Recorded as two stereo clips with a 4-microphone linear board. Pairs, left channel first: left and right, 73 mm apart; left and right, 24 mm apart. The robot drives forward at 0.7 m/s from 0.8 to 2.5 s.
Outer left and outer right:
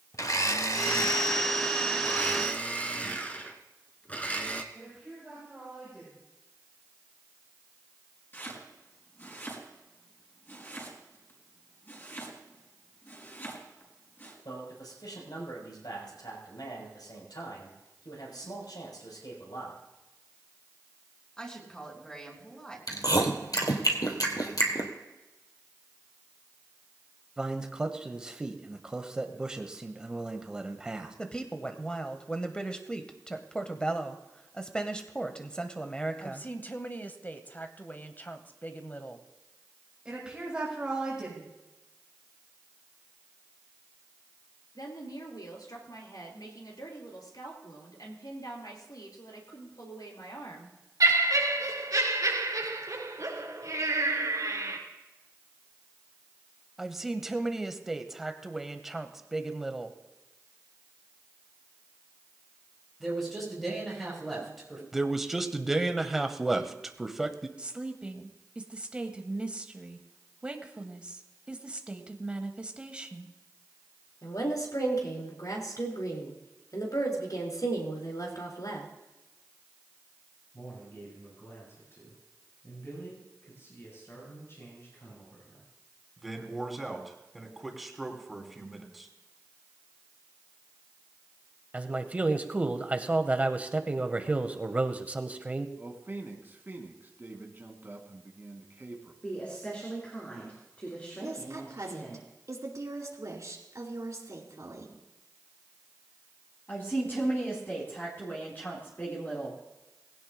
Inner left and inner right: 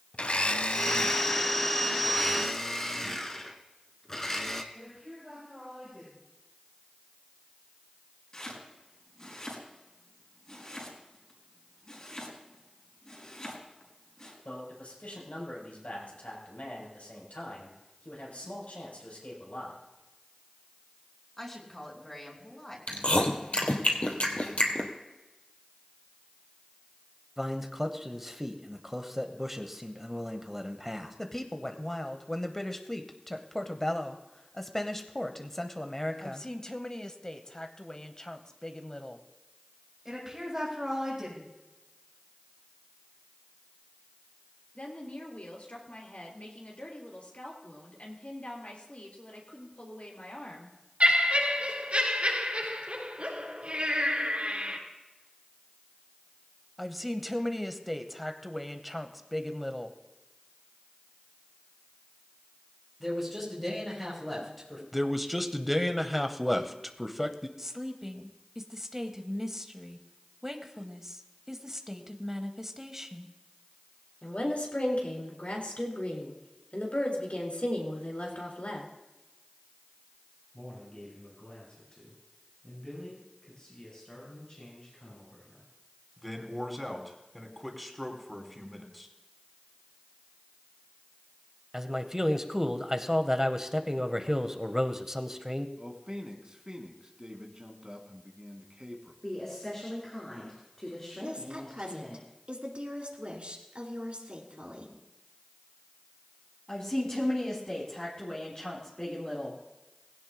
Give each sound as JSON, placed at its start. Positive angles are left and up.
{"t": 0.1, "sound": "a blender", "side_deg": 55, "distance_m": 0.6}
{"t": 4.7, "sound": "a woman speaking", "side_deg": 10, "distance_m": 7.0}
{"t": 8.3, "sound": "chopping", "side_deg": 35, "distance_m": 4.5}
{"t": 14.4, "sound": "a man speaking", "side_deg": 80, "distance_m": 6.5}
{"t": 21.4, "sound": "a woman speaking", "side_deg": 10, "distance_m": 3.5}
{"t": 22.9, "sound": "chewing", "side_deg": 65, "distance_m": 2.0}
{"t": 27.4, "sound": "a man speaking", "side_deg": -10, "distance_m": 1.0}
{"t": 31.2, "sound": "a woman speaking", "side_deg": 15, "distance_m": 0.9}
{"t": 36.2, "sound": "a woman speaking", "side_deg": 30, "distance_m": 1.0}
{"t": 40.0, "sound": "a woman speaking", "side_deg": -10, "distance_m": 8.5}
{"t": 44.8, "sound": "a woman speaking", "side_deg": 75, "distance_m": 4.0}
{"t": 51.0, "sound": "laughter", "side_deg": -65, "distance_m": 3.5}
{"t": 56.8, "sound": "a woman speaking", "side_deg": -5, "distance_m": 1.0}
{"t": 63.0, "sound": "a man speaking", "side_deg": 0, "distance_m": 6.0}
{"t": 64.9, "sound": "a man speaking", "side_deg": -5, "distance_m": 0.9}
{"t": 67.6, "sound": "a woman speaking", "side_deg": -15, "distance_m": 1.3}
{"t": 74.2, "sound": "a woman speaking", "side_deg": 65, "distance_m": 3.5}
{"t": 80.5, "sound": "a man speaking", "side_deg": 40, "distance_m": 7.0}
{"t": 86.2, "sound": "a man speaking", "side_deg": 0, "distance_m": 2.5}
{"t": 91.7, "sound": "a man speaking", "side_deg": -20, "distance_m": 0.9}
{"t": 95.8, "sound": "a man speaking", "side_deg": -30, "distance_m": 2.0}
{"t": 99.2, "sound": "a woman speaking", "side_deg": 20, "distance_m": 3.5}
{"t": 101.2, "sound": "a woman speaking", "side_deg": -55, "distance_m": 3.0}
{"t": 106.7, "sound": "a woman speaking", "side_deg": 30, "distance_m": 2.5}